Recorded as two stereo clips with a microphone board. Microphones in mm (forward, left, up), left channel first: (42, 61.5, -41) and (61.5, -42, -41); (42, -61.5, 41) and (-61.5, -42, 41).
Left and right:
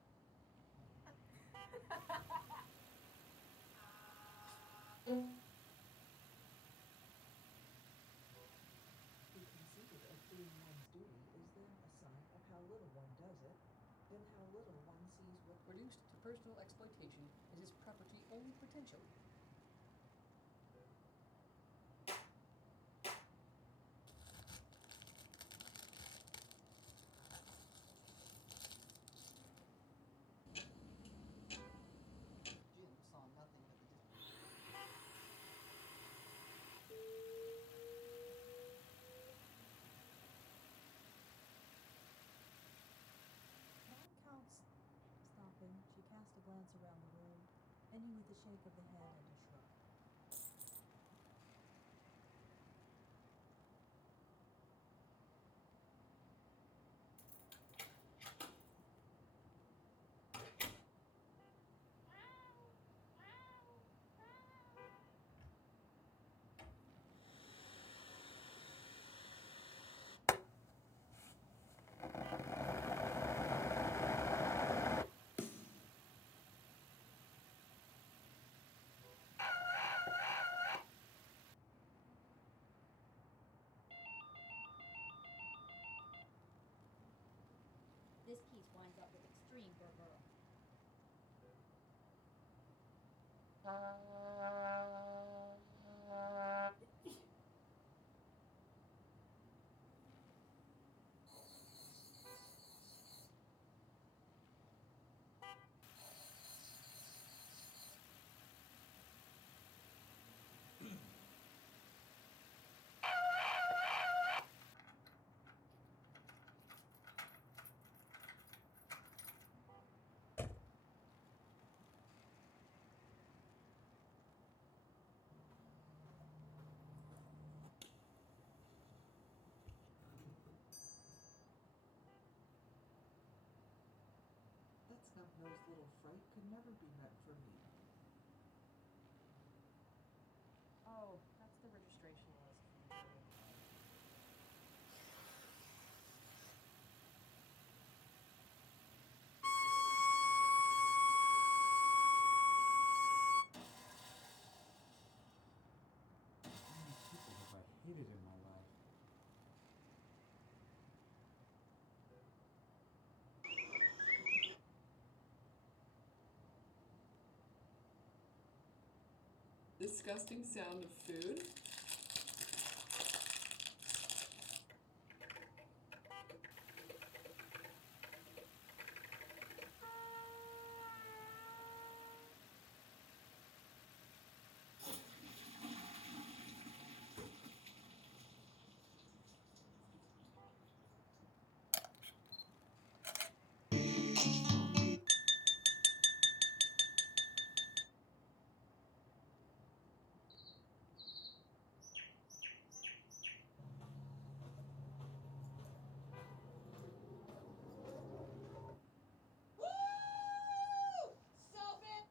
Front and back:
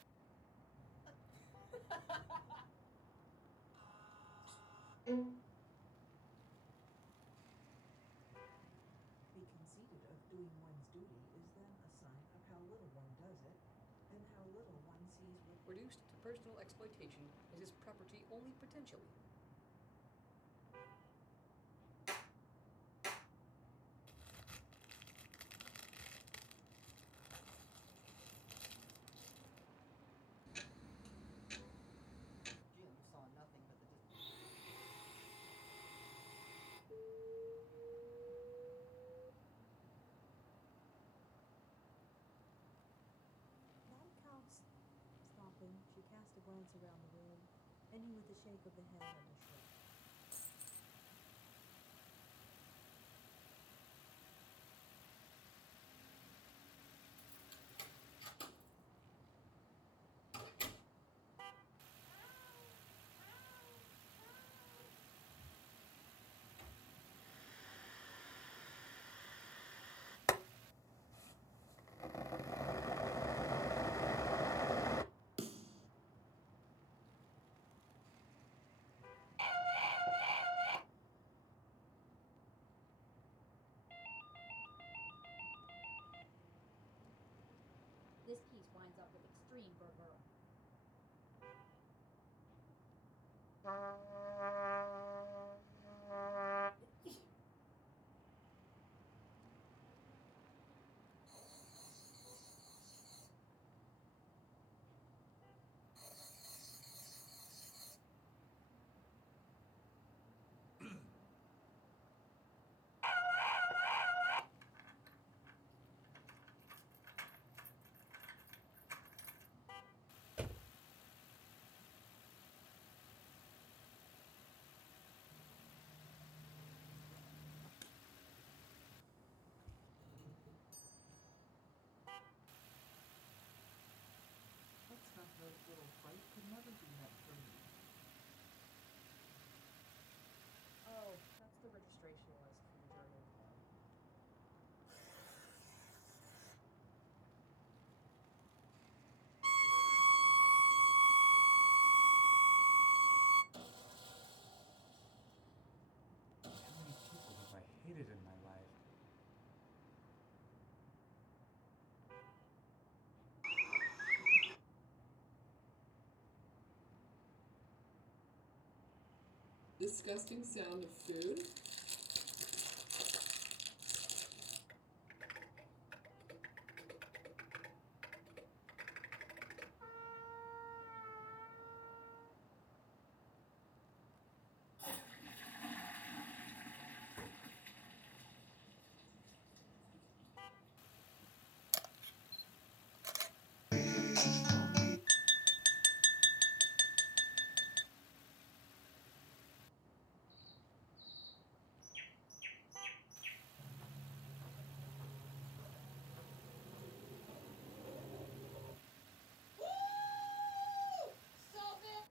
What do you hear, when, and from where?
0.8 s laughter: 10° right, 1.9 m
3.7 s singing: 175° left, 2 m
5.1 s a violin: 45° left, 1.5 m
9.3 s a woman speaking: 55° left, 5.5 m
15.7 s a man speaking: 80° left, 1.6 m
22.1 s a clap: 85° left, 5 m
24.1 s a crack: 65° left, 0.7 m
30.5 s ticking: 75° left, 0.9 m
32.7 s a man speaking: 60° left, 2 m
34.1 s a blender: 10° right, 2.5 m
36.9 s an alarm: 145° left, 3 m
43.9 s a woman speaking: 55° right, 1.5 m
50.3 s a dropped coin: 45° right, 0.7 m
57.2 s keys jangling: 20° left, 4.5 m
62.0 s a cat meowing: 25° left, 6 m
65.3 s a cupboard door: 145° left, 4.5 m
67.1 s a hair dryer: 70° left, 0.7 m
70.3 s boiling: 40° left, 0.6 m
75.4 s a snare drum: 170° left, 1.8 m
79.4 s a scream: 165° left, 4 m
83.9 s a ringtone: 80° right, 1.1 m
88.3 s a woman speaking: 125° left, 4 m
93.6 s a trumpet: 65° right, 0.9 m
96.8 s a sneeze: 30° left, 5.5 m
101.3 s writing: 75° left, 3.5 m
106.0 s writing: 100° right, 1.0 m
110.8 s throat clearing: 80° left, 1.1 m
113.0 s a scream: 25° left, 1.1 m
114.6 s keys jangling: 125° left, 1.0 m
120.4 s a door slam: 110° left, 0.5 m
125.3 s footsteps: straight ahead, 3 m; by 127.7 s 60° right, 1.0 m
127.8 s writing: 65° right, 2.5 m
130.0 s a doorbell: 165° left, 4 m
134.9 s a woman speaking: 70° left, 3.5 m
140.8 s a woman speaking: 40° left, 1.5 m
144.9 s tearing paper: 55° left, 5 m
149.4 s a violin: 170° left, 0.5 m
153.5 s sawing: 170° right, 1.1 m
156.5 s a man speaking: 85° left, 2.5 m
163.4 s a bird: 100° right, 0.6 m
169.8 s crumpling: 175° left, 2.5 m
174.7 s typing on a keyboard: 90° left, 6.5 m
179.8 s a trumpet: 120° left, 4 m
184.8 s a toilet flushing: 85° right, 0.5 m
191.7 s a camera shutter: 140° right, 0.7 m
193.7 s a guitar: 70° right, 0.7 m
195.1 s tapping: 55° right, 0.5 m
200.3 s a bird: 55° left, 2.5 m
203.6 s footsteps: 85° left, 3 m; by 208.8 s 165° left, 2.5 m
209.6 s a shout: 30° left, 3 m